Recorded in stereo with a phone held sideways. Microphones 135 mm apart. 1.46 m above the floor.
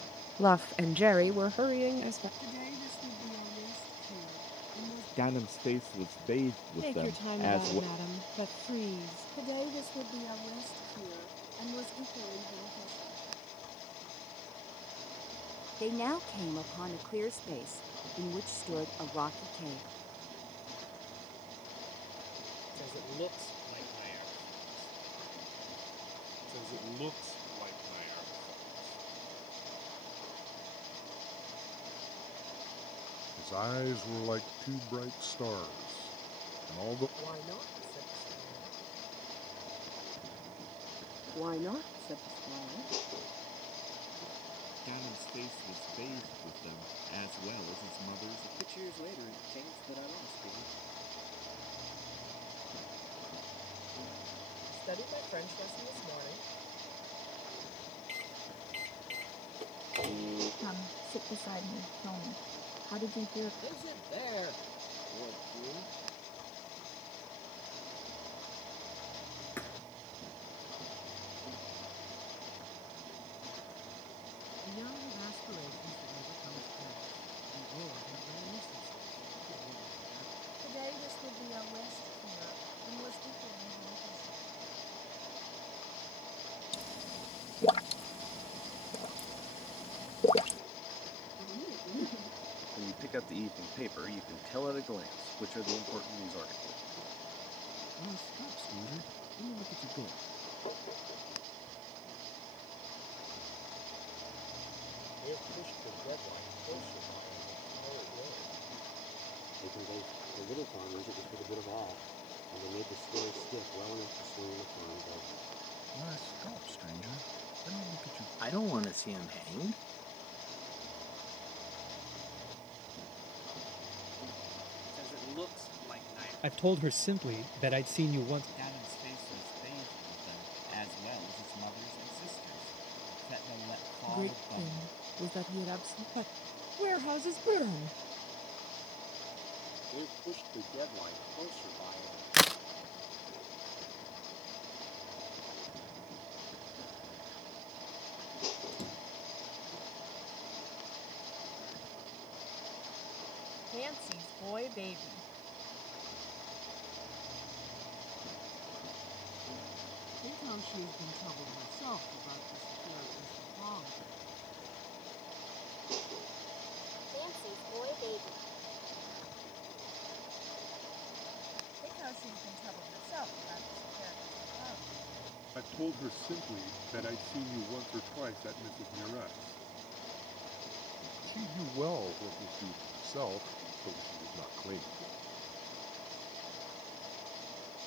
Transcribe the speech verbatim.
Luff and Jerry were hurrying as fast. Today this would be our last care. Ganem's face was bathed with Take them your time as well, madam, but freeze. Today this would be our last cure, and was equally beneficial. They now came upon a clear space in which stood a rocky cave. Says it looks like my artifacts. Says it looks like my artifacts. His eyes were like two bright stars, and all the Why not? said the squire. Why not? said the squire. Ganem's face was bathed with them, as well as his mother's. Six years later, it changed that I lost, really. Studied my French lesson this morning. Come, sit beside me. Tell me, how did you hear? Is it there? What, you? The young have aspirations to overcome its past, and war has been necessary. Today this would be our last cure, and was equally beneficial. When you pick up the evening paper, you can tell at a glance which are the important news articles. Oh, stop, Scooter. Let me look at your book. They've pushed the deadline closer by an entire day. They conveyed the little farmers it was for the good of all, and they made the story stick well enough to swing the farm vote. Why, stop, stranger. Let me look at you. I don't want to see him hanged. Says it looks like night. I've told her simply that I'd seen you once. Ganem's face was bathed with them, as well as his mother's and sisters. Fetna let fall Great thing was that he had absolute warehouses burn. They pushed the deadline closer by a Nancy's boy baby. Think how she's been troubled herself about this affair of Mister Long. Nancy's boy baby. Think how she's been troubled herself about this affair of Mister Long. I told her simply that I'd seen you once or twice at Missus Murat's. She knew well what was due to herself, so she was not claiming it.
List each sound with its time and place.
0.4 s a woman speaking: 30° left (ahead or behind); by 2.3 s 60° right (ahead or behind)
2.4 s a woman speaking: 80° left
5.2 s a man speaking: 60° left (ahead or behind)
6.8 s a woman speaking: 50° left (ahead or behind)
9.4 s a woman speaking: 35° left (ahead or behind)
15.8 s a woman speaking: 15° left (ahead or behind)
22.8 s a man speaking: 90° left
26.5 s a man speaking: 55° right (ahead or behind)
33.4 s a man speaking: 30° left (ahead or behind)
37.2 s a woman speaking: 35° left (ahead or behind)
41.4 s a woman speaking: 20° right (ahead or behind)
44.9 s a man speaking: 75° left (ahead or behind)
48.6 s a man speaking: 70° left (ahead or behind)
54.7 s a woman speaking: 80° left
58.1 s a microwave: 60° right (ahead or behind)
60.6 s a woman speaking: 30° left (ahead or behind)
63.6 s a man speaking: 45° left (ahead or behind)
69.6 s a thud: 15° left (ahead or behind)
74.7 s a man speaking: 35° left (ahead or behind)
80.6 s a woman speaking: 25° right (ahead or behind)
86.7 s a pop: 45° left (ahead or behind)
91.4 s laughter: 70° left (ahead or behind)
92.8 s a man speaking: 5° left (ahead or behind)
98.0 s a man speaking: 40° left (ahead or behind)
100.7 s tapping: 50° left (ahead or behind)
105.2 s a man speaking: 70° left (ahead or behind)
109.6 s a man speaking: 55° left (ahead or behind)
115.9 s a man speaking: 5° right (ahead or behind)
118.4 s a man speaking: 15° left (ahead or behind)
124.9 s a man speaking: 5° left (ahead or behind)
126.4 s a man speaking: 70° right (ahead or behind)
128.6 s a man speaking: 80° left
134.1 s a woman speaking: 30° right (ahead or behind)
136.2 s a woman speaking: 70° right (ahead or behind)
139.9 s a man speaking: 45° left (ahead or behind)
142.3 s a crack: centre (ahead or behind)
148.7 s a door slam: 45° left (ahead or behind)
153.7 s a woman speaking: 5° left (ahead or behind)
160.2 s a woman speaking: 40° left (ahead or behind)
167.1 s a woman speaking: 35° left (ahead or behind)
171.8 s a woman speaking: 20° right (ahead or behind)
175.6 s a man speaking: 15° right (ahead or behind)
181.3 s a man speaking: 30° right (ahead or behind)